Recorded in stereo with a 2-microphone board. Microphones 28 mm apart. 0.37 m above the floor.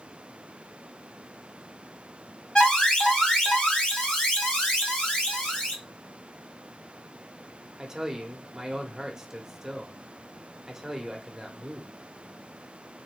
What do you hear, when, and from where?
2.5 s an alarm: 30° left (ahead or behind), 2.5 m
7.8 s a man speaking: 20° right (ahead or behind), 1.0 m